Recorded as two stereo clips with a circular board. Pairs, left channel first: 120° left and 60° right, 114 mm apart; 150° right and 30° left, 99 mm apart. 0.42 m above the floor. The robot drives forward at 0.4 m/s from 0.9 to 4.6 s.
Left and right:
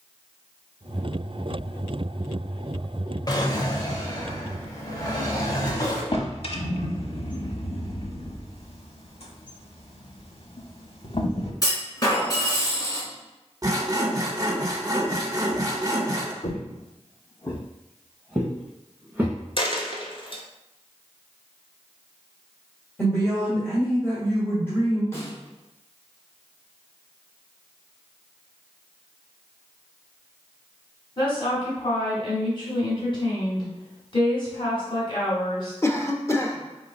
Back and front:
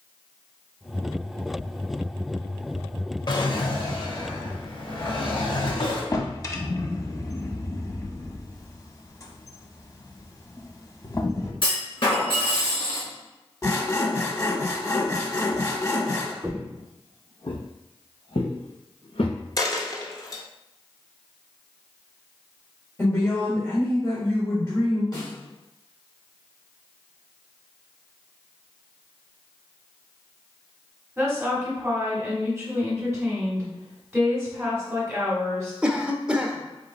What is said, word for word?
And beyond any that you would dream, thus occupied and mutually entertained, days passed like hours,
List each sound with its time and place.
3.3 s a drawer: 170° left, 0.7 m; by 6.0 s 175° left, 1.2 m
6.1 s a drawer: 155° left, 0.6 m
11.6 s a clunk: straight behind, 2.5 m
13.6 s sawing: 105° right, 0.7 m
16.4 s footsteps: 100° left, 1.0 m; by 19.4 s 135° right, 2.5 m
19.6 s a dropped coin: 160° left, 1.0 m
23.0 s a woman speaking: straight behind, 1.5 m
25.1 s a snare drum: straight behind, 1.7 m
31.2 s a woman speaking: 110° left, 1.6 m
35.8 s a cough: 100° left, 0.8 m